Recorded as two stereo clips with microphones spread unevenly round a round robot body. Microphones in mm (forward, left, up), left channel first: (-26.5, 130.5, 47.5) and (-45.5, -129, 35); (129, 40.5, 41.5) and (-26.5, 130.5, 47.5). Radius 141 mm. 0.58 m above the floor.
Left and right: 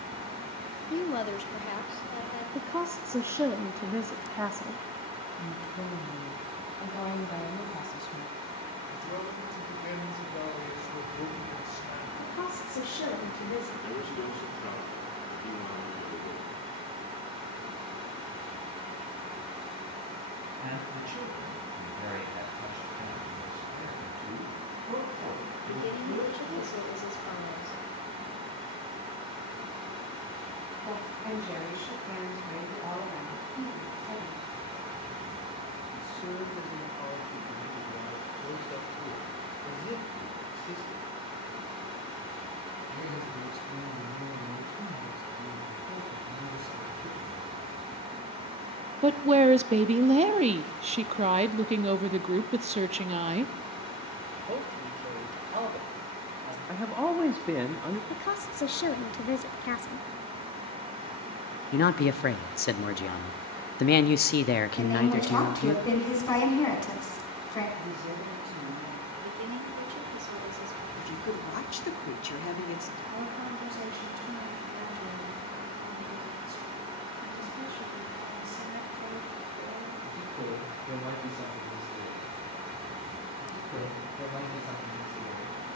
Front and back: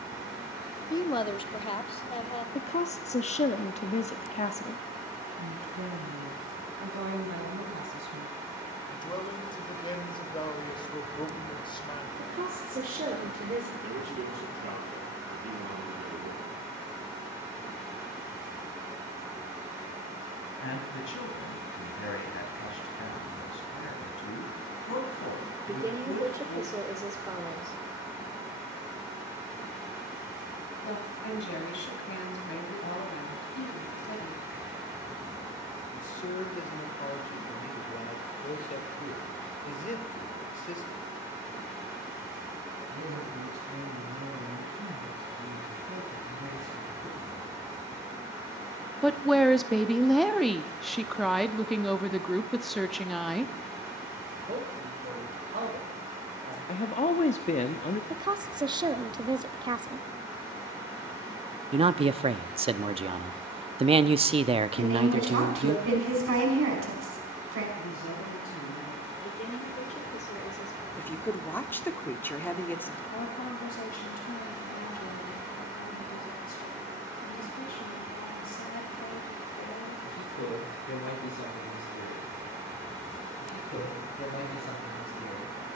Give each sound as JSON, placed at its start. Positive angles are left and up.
{"t": 0.9, "sound": "a woman speaking", "azimuth_deg": 20, "distance_m": 0.7}
{"t": 2.5, "sound": "a woman speaking", "azimuth_deg": -25, "distance_m": 0.7}
{"t": 5.4, "sound": "a woman speaking", "azimuth_deg": 160, "distance_m": 4.5}
{"t": 8.9, "sound": "a man speaking", "azimuth_deg": 30, "distance_m": 3.0}
{"t": 12.2, "sound": "a woman speaking", "azimuth_deg": 110, "distance_m": 2.5}
{"t": 13.8, "sound": "a man speaking", "azimuth_deg": 125, "distance_m": 6.0}
{"t": 20.6, "sound": "a man speaking", "azimuth_deg": -30, "distance_m": 3.5}
{"t": 25.6, "sound": "a woman speaking", "azimuth_deg": 75, "distance_m": 1.7}
{"t": 30.8, "sound": "a woman speaking", "azimuth_deg": -15, "distance_m": 5.0}
{"t": 35.9, "sound": "a man speaking", "azimuth_deg": 15, "distance_m": 1.9}
{"t": 42.9, "sound": "a man speaking", "azimuth_deg": -150, "distance_m": 4.0}
{"t": 49.0, "sound": "a woman speaking", "azimuth_deg": -115, "distance_m": 0.6}
{"t": 54.4, "sound": "a man speaking", "azimuth_deg": -155, "distance_m": 2.5}
{"t": 56.7, "sound": "a man speaking", "azimuth_deg": -15, "distance_m": 0.7}
{"t": 58.1, "sound": "a woman speaking", "azimuth_deg": 95, "distance_m": 0.8}
{"t": 61.7, "sound": "a man speaking", "azimuth_deg": 110, "distance_m": 0.7}
{"t": 64.8, "sound": "a woman speaking", "azimuth_deg": 160, "distance_m": 5.5}
{"t": 67.8, "sound": "a man speaking", "azimuth_deg": -35, "distance_m": 8.0}
{"t": 69.2, "sound": "a woman speaking", "azimuth_deg": -80, "distance_m": 1.8}
{"t": 71.0, "sound": "a woman speaking", "azimuth_deg": 45, "distance_m": 1.2}
{"t": 73.1, "sound": "a woman speaking", "azimuth_deg": -50, "distance_m": 1.7}
{"t": 80.0, "sound": "a man speaking", "azimuth_deg": -20, "distance_m": 9.5}
{"t": 83.4, "sound": "a man speaking", "azimuth_deg": 0, "distance_m": 4.0}